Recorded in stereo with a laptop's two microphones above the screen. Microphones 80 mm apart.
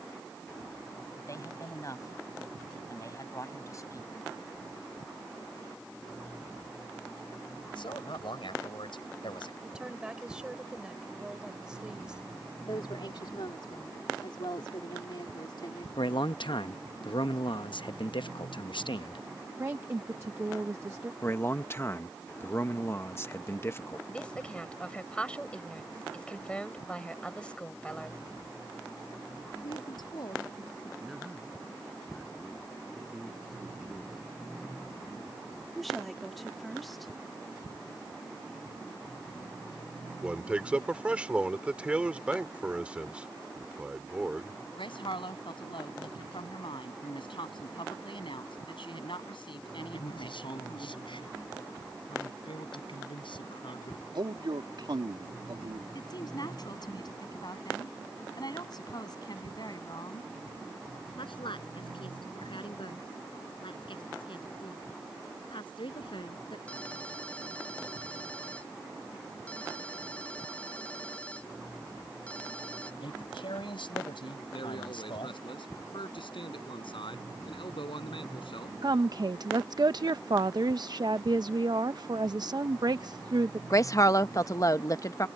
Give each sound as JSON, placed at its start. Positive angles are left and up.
{"t": 1.2, "sound": "a man speaking", "side_deg": 40}
{"t": 7.7, "sound": "a man speaking", "side_deg": 80}
{"t": 9.6, "sound": "a woman speaking", "side_deg": -10}
{"t": 12.7, "sound": "a woman speaking", "side_deg": 75}
{"t": 16.0, "sound": "a man speaking", "side_deg": 75}
{"t": 19.6, "sound": "a woman speaking", "side_deg": -35}
{"t": 21.2, "sound": "a man speaking", "side_deg": 30}
{"t": 24.1, "sound": "a woman speaking", "side_deg": 15}
{"t": 29.6, "sound": "a woman speaking", "side_deg": 60}
{"t": 31.0, "sound": "a man speaking", "side_deg": 0}
{"t": 35.8, "sound": "a woman speaking", "side_deg": 0}
{"t": 40.2, "sound": "a man speaking", "side_deg": -15}
{"t": 44.8, "sound": "a woman speaking", "side_deg": 90}
{"t": 49.9, "sound": "a man speaking", "side_deg": 85}
{"t": 54.1, "sound": "a man speaking", "side_deg": -70}
{"t": 56.0, "sound": "a woman speaking", "side_deg": 55}
{"t": 61.2, "sound": "a woman speaking", "side_deg": 90}
{"t": 66.7, "sound": "a ringtone", "side_deg": 15}
{"t": 73.0, "sound": "a man speaking", "side_deg": 85}
{"t": 74.5, "sound": "a man speaking", "side_deg": 85}
{"t": 78.8, "sound": "a woman speaking", "side_deg": -55}
{"t": 83.7, "sound": "a woman speaking", "side_deg": 40}